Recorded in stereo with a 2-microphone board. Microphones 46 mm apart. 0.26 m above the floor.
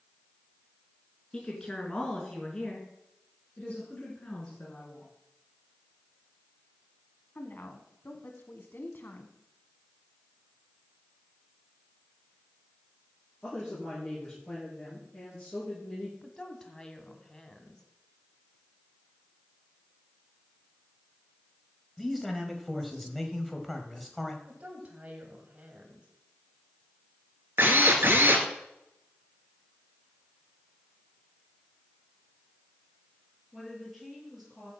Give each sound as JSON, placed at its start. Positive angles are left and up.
{"t": 1.3, "sound": "a woman speaking", "side_deg": 20, "distance_m": 3.0}
{"t": 3.6, "sound": "a woman speaking", "side_deg": 30, "distance_m": 3.5}
{"t": 7.3, "sound": "a woman speaking", "side_deg": 50, "distance_m": 1.7}
{"t": 13.4, "sound": "a woman speaking", "side_deg": 20, "distance_m": 6.5}
{"t": 16.2, "sound": "a woman speaking", "side_deg": 15, "distance_m": 1.6}
{"t": 22.0, "sound": "a man speaking", "side_deg": 0, "distance_m": 1.5}
{"t": 24.4, "sound": "a woman speaking", "side_deg": -35, "distance_m": 1.7}
{"t": 27.6, "sound": "a drill", "side_deg": -55, "distance_m": 1.5}
{"t": 33.5, "sound": "a woman speaking", "side_deg": 0, "distance_m": 6.0}